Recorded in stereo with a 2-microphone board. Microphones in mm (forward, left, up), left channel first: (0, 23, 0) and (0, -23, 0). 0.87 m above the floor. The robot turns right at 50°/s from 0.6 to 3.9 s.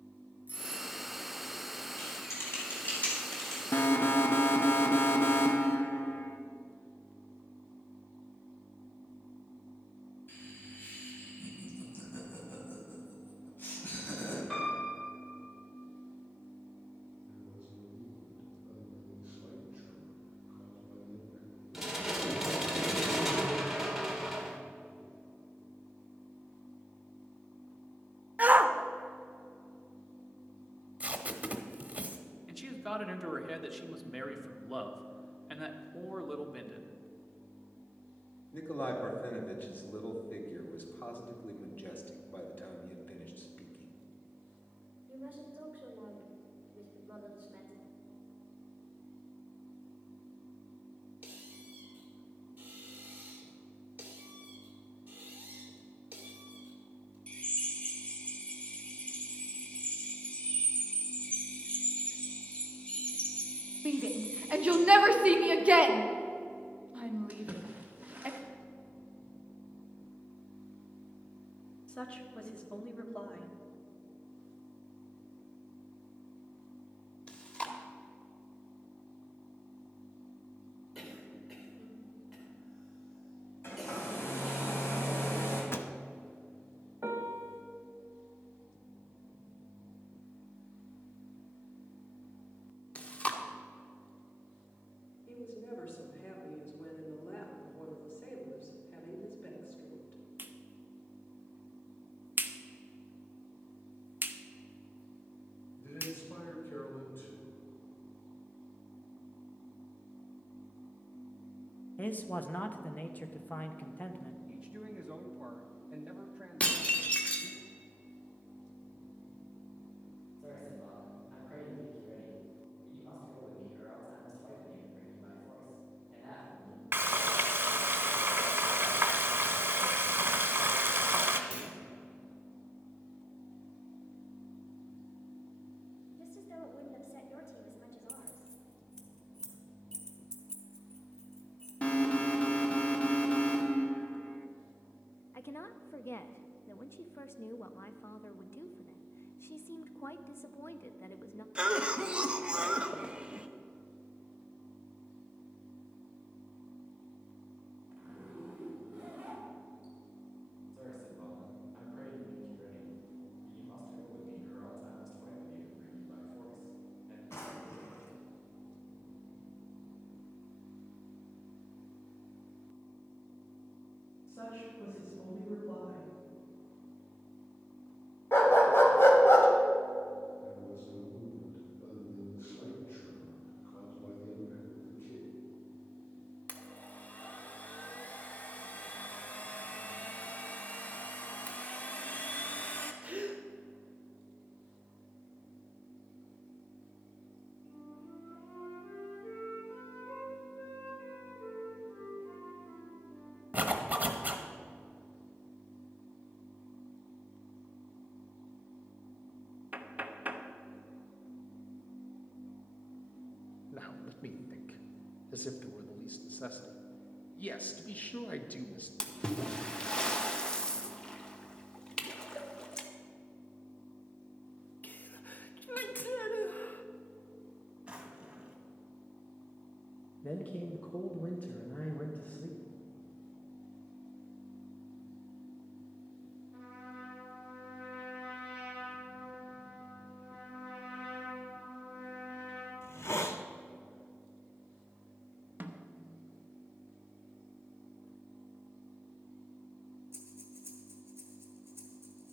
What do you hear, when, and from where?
0.5 s a doorbell: 35° right (ahead or behind), 2 m; by 0.9 s 20° right (ahead or behind), 2 m
2.0 s typing on a keyboard: 75° left (ahead or behind), 4 m; by 3.6 s 5° left (ahead or behind), 4 m
3.7 s an alarm: 55° left (ahead or behind), 1.0 m
10.3 s laughter: 45° left (ahead or behind), 4.5 m
14.5 s a piano: 5° left (ahead or behind), 4.5 m
17.3 s a man speaking: 20° right (ahead or behind), 5 m
21.7 s dishes clattering: 10° right (ahead or behind), 1.7 m
28.4 s a shout: 35° right (ahead or behind), 0.8 m
31.0 s tape being pulled: 30° right (ahead or behind), 1.0 m
32.5 s a man speaking: centre (ahead or behind), 1.1 m
38.5 s a man speaking: 45° left (ahead or behind), 1.9 m
45.1 s a woman speaking: 35° right (ahead or behind), 3.5 m
51.2 s a squeak: 40° right (ahead or behind), 2.5 m
57.3 s a drill: 25° left (ahead or behind), 1.5 m
63.9 s a shout: 30° right (ahead or behind), 1.0 m
67.3 s a splash: 35° right (ahead or behind), 1.6 m
71.9 s a woman speaking: 25° left (ahead or behind), 1.5 m
77.3 s chewing: 25° left (ahead or behind), 1.5 m
81.0 s a cough: centre (ahead or behind), 3.5 m
83.6 s a hair dryer: 55° left (ahead or behind), 3 m
85.7 s a pop: 55° left (ahead or behind), 0.7 m
87.0 s a piano: 60° right (ahead or behind), 1.2 m
93.0 s chewing: 30° left (ahead or behind), 1.0 m
95.3 s a woman speaking: 45° left (ahead or behind), 3 m
100.4 s a clap: 45° right (ahead or behind), 0.7 m
105.8 s a man speaking: 55° left (ahead or behind), 4 m
112.0 s a man speaking: 35° left (ahead or behind), 0.9 m
114.5 s a man speaking: 15° right (ahead or behind), 0.8 m
116.6 s dishes clattering: 30° left (ahead or behind), 1.3 m
120.4 s a man speaking: 5° left (ahead or behind), 4 m
126.9 s frying: 50° right (ahead or behind), 1.1 m
131.5 s a clunk: 30° right (ahead or behind), 2.5 m
136.2 s a woman speaking: 80° left, 2.5 m
138.1 s keys jangling: 15° left (ahead or behind), 1.6 m
141.8 s an alarm: 30° left (ahead or behind), 1.0 m
145.3 s a woman speaking: 60° left (ahead or behind), 0.7 m
151.6 s a cough: 20° right (ahead or behind), 0.8 m
157.9 s a zipper: 25° right (ahead or behind), 3 m
160.7 s a man speaking: 5° right (ahead or behind), 4.5 m
167.3 s a drawer: 80° left, 2 m
174.3 s a woman speaking: 80° left, 4.5 m
178.3 s a dog barking: 60° left (ahead or behind), 2.0 m
180.4 s a man speaking: 60° left (ahead or behind), 3.5 m
186.5 s a blender: 35° left (ahead or behind), 1.0 m
193.0 s a gasp: 30° right (ahead or behind), 1.1 m
197.7 s a flute: 50° left (ahead or behind), 3.5 m
203.5 s a zipper: 30° right (ahead or behind), 1.1 m
209.7 s knocking: 35° right (ahead or behind), 0.7 m
213.7 s a man speaking: 35° left (ahead or behind), 1.0 m
219.0 s a splash: 20° left (ahead or behind), 1.0 m
224.8 s a sneeze: 40° left (ahead or behind), 0.7 m
227.9 s a drawer: 25° right (ahead or behind), 1.4 m
230.2 s a man speaking: 35° left (ahead or behind), 0.9 m
236.5 s a trumpet: 15° right (ahead or behind), 3.5 m
242.8 s a hiss: 75° left (ahead or behind), 0.8 m
245.6 s a snare drum: 45° right (ahead or behind), 0.9 m
250.1 s breathing: 55° right (ahead or behind), 1.9 m